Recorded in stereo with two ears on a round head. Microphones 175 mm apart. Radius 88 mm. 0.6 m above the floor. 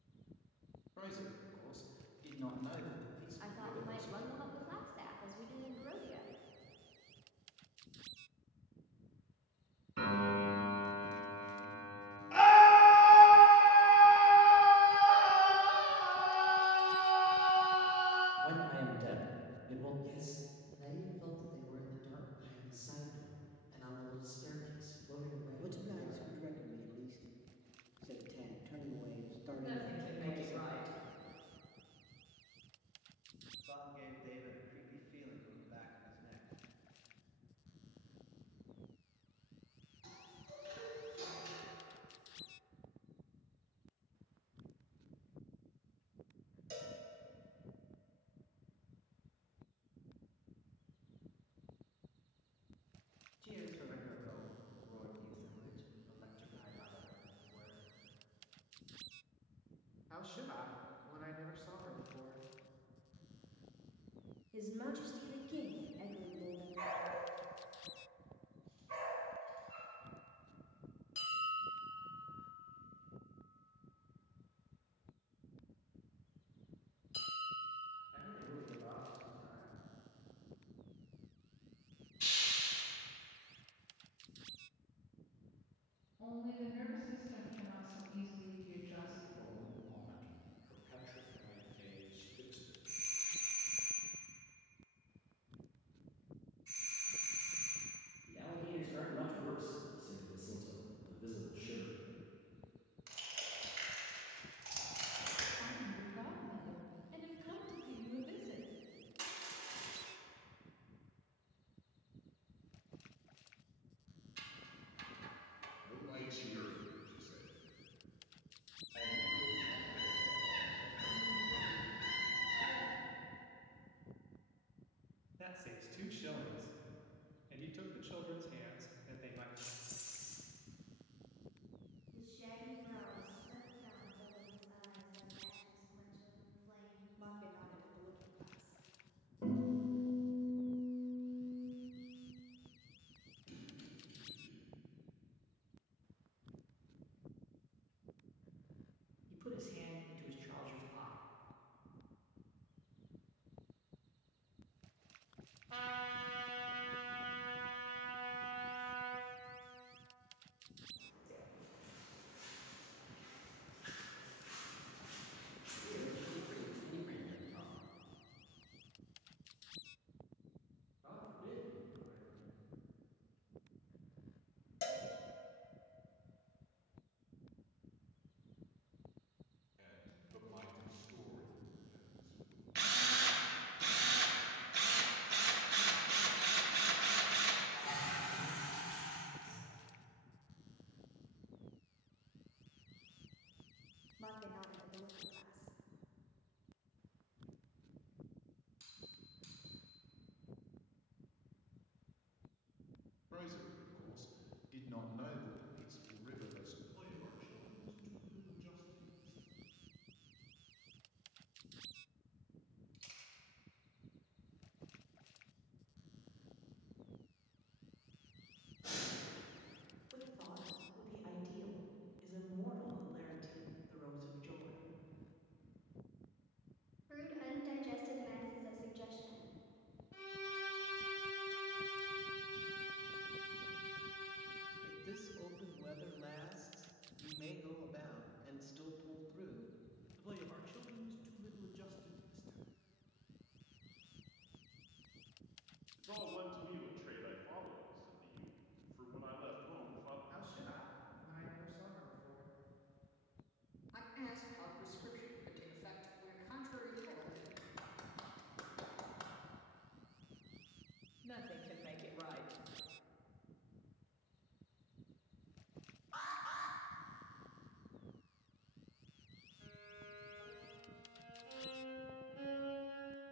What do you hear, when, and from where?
1.0 s a man speaking: 30° left (ahead or behind), 0.8 m
3.4 s a woman speaking: 10° right (ahead or behind), 0.6 m
10.0 s a piano: 55° right (ahead or behind), 1.5 m
12.3 s a scream: 5° left (ahead or behind), 0.8 m
18.4 s a man speaking: 30° right (ahead or behind), 0.7 m
20.0 s a man speaking: 25° left (ahead or behind), 1.5 m
25.6 s a man speaking: 15° right (ahead or behind), 0.6 m
29.6 s a woman speaking: 20° left (ahead or behind), 2 m
33.5 s a man speaking: 40° right (ahead or behind), 0.8 m
40.0 s a chime: 50° right (ahead or behind), 1.7 m
46.7 s a cowbell: 45° right (ahead or behind), 1.0 m
53.4 s a man speaking: 25° left (ahead or behind), 1.0 m
60.1 s a man speaking: 5° left (ahead or behind), 0.7 m
64.5 s a woman speaking: 25° right (ahead or behind), 0.7 m
66.8 s a dog barking: 30° right (ahead or behind), 1.2 m
71.2 s a bell: 65° left (ahead or behind), 0.9 m
78.1 s a man speaking: 15° right (ahead or behind), 1.6 m
82.2 s a hiss: 40° left (ahead or behind), 1.5 m
86.2 s a woman speaking: 50° left (ahead or behind), 2 m
89.4 s a man speaking: 45° left (ahead or behind), 1.9 m
92.9 s a doorbell: 20° right (ahead or behind), 2 m
98.3 s a man speaking: 35° left (ahead or behind), 1.4 m
103.1 s crushing: 45° right (ahead or behind), 1.2 m
105.6 s a woman speaking: 20° right (ahead or behind), 0.9 m
109.2 s crushing: 80° right, 0.9 m
114.4 s scissors: 55° right (ahead or behind), 0.6 m
115.9 s a man speaking: 50° left (ahead or behind), 1.7 m
119.0 s a scream: 50° left (ahead or behind), 1.0 m
125.4 s a man speaking: 35° right (ahead or behind), 0.8 m
129.6 s keys jangling: 25° left (ahead or behind), 1.2 m
132.1 s a woman speaking: 55° right (ahead or behind), 1.2 m
137.2 s a woman speaking: 30° right (ahead or behind), 0.7 m
139.4 s a guitar: 25° left (ahead or behind), 1.7 m
143.5 s a cough: 45° left (ahead or behind), 1.4 m
149.3 s a man speaking: 40° right (ahead or behind), 0.8 m
155.7 s a trumpet: 30° right (ahead or behind), 0.7 m
161.0 s footsteps: 35° left (ahead or behind), 1.9 m; by 166.8 s centre (ahead or behind), 4.5 m
165.8 s a man speaking: 15° left (ahead or behind), 1.8 m
171.0 s a man speaking: 30° right (ahead or behind), 1.6 m
174.8 s a cowbell: 55° left (ahead or behind), 0.6 m
179.8 s a man speaking: 30° right (ahead or behind), 1.3 m
182.8 s a drill: 55° right (ahead or behind), 0.6 m
187.7 s a toilet flushing: 20° left (ahead or behind), 1.4 m
194.2 s a woman speaking: 15° left (ahead or behind), 0.6 m
198.8 s a squeak: 15° right (ahead or behind), 1.9 m
203.3 s a man speaking: 45° left (ahead or behind), 0.7 m
206.8 s a man speaking: centre (ahead or behind), 2.0 m
212.9 s a camera shutter: 30° right (ahead or behind), 0.5 m
218.8 s breathing: 20° left (ahead or behind), 1.1 m
220.1 s a woman speaking: 5° left (ahead or behind), 2.0 m
227.1 s a woman speaking: 5° right (ahead or behind), 2.0 m
230.1 s a violin: 10° left (ahead or behind), 1.2 m
234.8 s a woman speaking: centre (ahead or behind), 0.6 m
240.2 s a man speaking: centre (ahead or behind), 0.6 m
246.0 s a man speaking: 20° right (ahead or behind), 0.7 m
250.3 s a man speaking: 15° right (ahead or behind), 1.6 m
253.9 s a man speaking: 15° left (ahead or behind), 0.9 m
257.6 s a clap: 20° left (ahead or behind), 0.5 m
261.2 s a woman speaking: 5° left (ahead or behind), 0.8 m
266.1 s an alarm: 5° left (ahead or behind), 0.6 m
269.6 s a violin: 35° right (ahead or behind), 1.0 m